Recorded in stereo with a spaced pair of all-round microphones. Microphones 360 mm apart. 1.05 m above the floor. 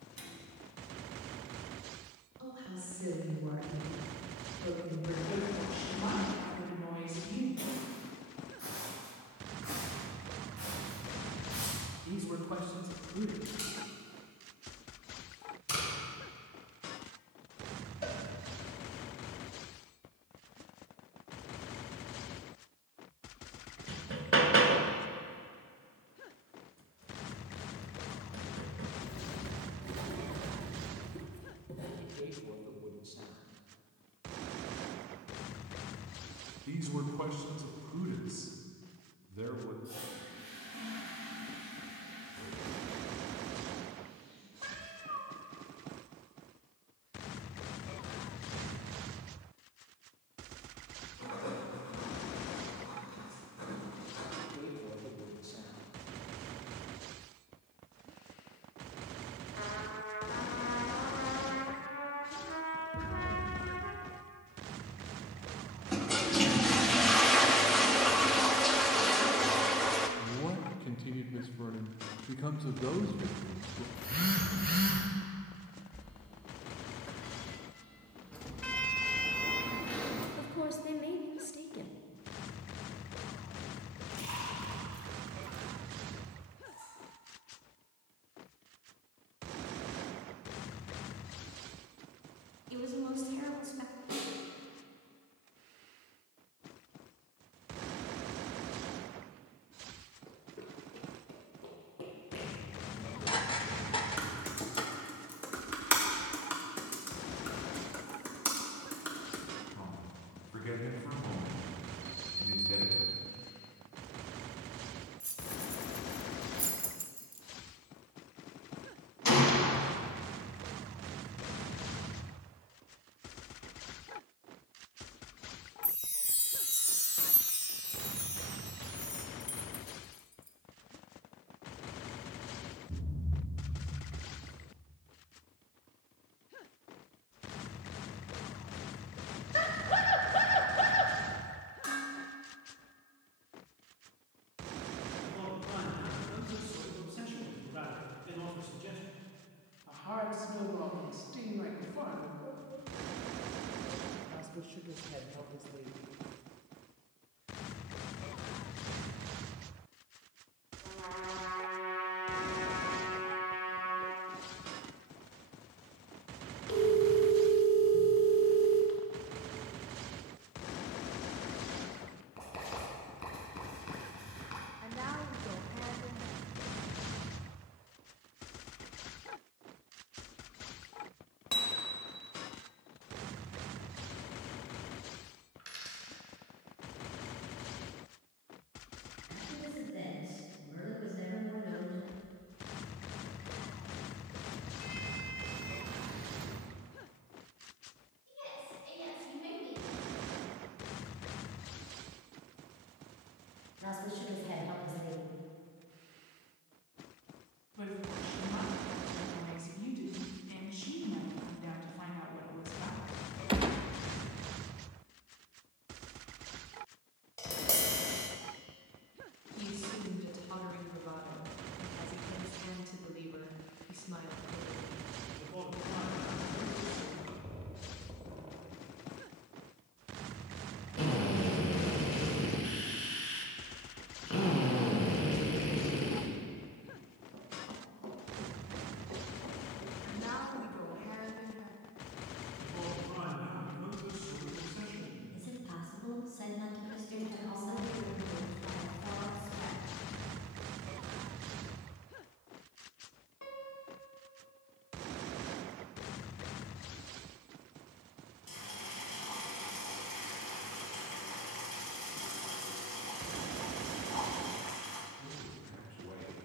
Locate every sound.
0.2 s a microwave: 70° right (ahead or behind), 1.4 m
2.4 s a woman speaking: 55° right (ahead or behind), 3.5 m
5.2 s a woman speaking: 15° left (ahead or behind), 4.5 m
7.6 s footsteps: 30° left (ahead or behind), 1.6 m; by 11.8 s 40° left (ahead or behind), 7 m
12.1 s a man speaking: 70° right (ahead or behind), 2.0 m
13.4 s tape being pulled: 65° left (ahead or behind), 2.5 m
18.0 s a cowbell: 25° left (ahead or behind), 1.5 m
23.9 s hammering: 35° right (ahead or behind), 0.6 m
29.0 s writing: 30° left (ahead or behind), 1.8 m
32.0 s a man speaking: 65° right (ahead or behind), 1.1 m
36.7 s a man speaking: 60° right (ahead or behind), 1.2 m
39.8 s a toilet flushing: 45° left (ahead or behind), 4 m
44.6 s a cat meowing: 20° right (ahead or behind), 0.8 m
51.2 s writing: 50° left (ahead or behind), 2 m
54.4 s a man speaking: 10° left (ahead or behind), 1.8 m
59.5 s a trumpet: 35° left (ahead or behind), 1.0 m
62.9 s an explosion: 30° right (ahead or behind), 0.6 m
65.9 s a toilet flushing: centre (ahead or behind), 0.7 m
70.2 s a man speaking: 15° left (ahead or behind), 0.8 m
74.0 s a phone buzzing: 25° right (ahead or behind), 0.9 m
75.9 s a sliding door: 5° left (ahead or behind), 1.0 m
80.4 s a woman speaking: 30° left (ahead or behind), 0.8 m
84.1 s a splash: 40° left (ahead or behind), 2 m
86.6 s a squeak: 45° right (ahead or behind), 3 m
92.7 s a woman speaking: 75° right (ahead or behind), 1.4 m
94.1 s a snare drum: 70° right (ahead or behind), 3.5 m
100.3 s running footsteps: 10° left (ahead or behind), 1.0 m; by 102.5 s 70° left (ahead or behind), 2.5 m
102.8 s dishes clattering: 15° left (ahead or behind), 0.7 m
104.2 s typing on a keyboard: 5° right (ahead or behind), 1.2 m
109.7 s a man speaking: 65° left (ahead or behind), 2 m
112.0 s an alarm: 10° right (ahead or behind), 0.7 m
115.2 s keys jangling: 55° right (ahead or behind), 0.7 m
119.2 s a gunshot: 70° left (ahead or behind), 1.2 m
125.8 s a chime: 30° left (ahead or behind), 1.2 m
129.4 s keys jangling: 55° left (ahead or behind), 0.8 m
132.9 s a thud: 20° right (ahead or behind), 4 m
139.6 s a scream: 20° left (ahead or behind), 0.9 m
141.8 s dishes clattering: 60° left (ahead or behind), 4 m
145.2 s a man speaking: 20° right (ahead or behind), 3 m
149.9 s a woman speaking: 65° right (ahead or behind), 2 m
152.4 s a woman speaking: 20° left (ahead or behind), 3.5 m
154.3 s a woman speaking: 20° right (ahead or behind), 0.9 m
160.8 s a trumpet: 5° right (ahead or behind), 4 m
166.7 s a phone ringing: 40° left (ahead or behind), 1.2 m
172.4 s writing: 50° left (ahead or behind), 3 m
174.8 s a woman speaking: 10° right (ahead or behind), 0.6 m
181.5 s hammering: 50° left (ahead or behind), 1.0 m
185.6 s a dropped coin: 40° right (ahead or behind), 1.5 m
189.3 s a woman speaking: 65° left (ahead or behind), 4.5 m
192.1 s a sliding door: 25° left (ahead or behind), 0.9 m
198.3 s a woman speaking: 70° left (ahead or behind), 5 m
203.8 s a woman speaking: 85° right, 4 m
207.8 s a woman speaking: 70° left (ahead or behind), 2.0 m
213.5 s a gunshot: 15° right (ahead or behind), 0.5 m
217.4 s tapping: 10° left (ahead or behind), 1.2 m
219.6 s a woman speaking: 50° left (ahead or behind), 1.6 m
225.4 s a man speaking: 25° right (ahead or behind), 2.5 m
227.3 s a squeak: 15° right (ahead or behind), 0.7 m
231.0 s a drill: 40° left (ahead or behind), 1.3 m
237.0 s running footsteps: 35° right (ahead or behind), 2.0 m; by 241.0 s 80° right, 5.5 m
240.0 s a woman speaking: 45° left (ahead or behind), 1.2 m
242.6 s a man speaking: 75° right (ahead or behind), 4 m
245.3 s a woman speaking: 85° left, 1.6 m
247.1 s a woman speaking: 80° left, 3.5 m
253.4 s a piano: 50° left (ahead or behind), 0.8 m
258.5 s boiling: 65° left (ahead or behind), 2.5 m
265.2 s a man speaking: 50° right (ahead or behind), 4.5 m